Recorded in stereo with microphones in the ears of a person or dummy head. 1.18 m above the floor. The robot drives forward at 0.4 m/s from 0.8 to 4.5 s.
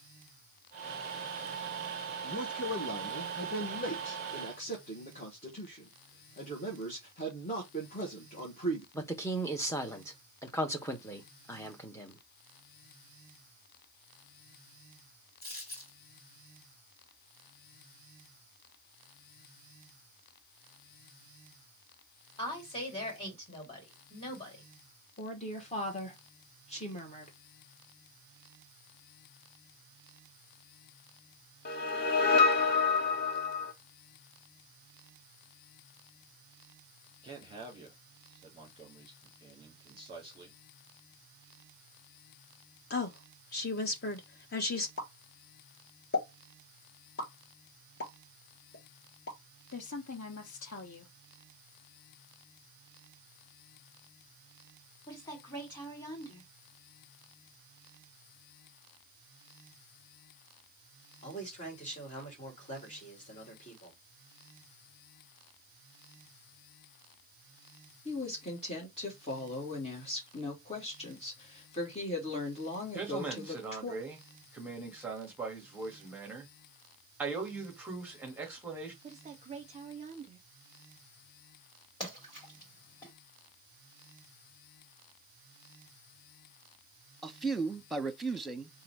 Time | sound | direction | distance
2.2 | a man speaking | 55° left (ahead or behind) | 0.9 m
8.9 | a woman speaking | 10° left (ahead or behind) | 0.9 m
15.4 | a dropped coin | 20° left (ahead or behind) | 2 m
22.4 | a woman speaking | 20° left (ahead or behind) | 2.5 m
25.2 | a woman speaking | 30° left (ahead or behind) | 1.4 m
31.6 | a whoosh | 55° left (ahead or behind) | 0.7 m
37.2 | a man speaking | 30° right (ahead or behind) | 2.5 m
42.9 | a woman speaking | 45° left (ahead or behind) | 1.0 m
45.0 | a pop | 50° left (ahead or behind) | 1.3 m
49.7 | a woman speaking | 85° left | 0.9 m
55.1 | a woman speaking | 15° left (ahead or behind) | 3 m
61.2 | a man speaking | 30° left (ahead or behind) | 2 m
68.0 | a woman speaking | 25° left (ahead or behind) | 1.9 m
72.9 | a man speaking | 10° right (ahead or behind) | 1.5 m
79.0 | a woman speaking | 40° right (ahead or behind) | 1.5 m
82.0 | a splash | 15° left (ahead or behind) | 2.5 m
87.2 | a man speaking | 5° left (ahead or behind) | 0.6 m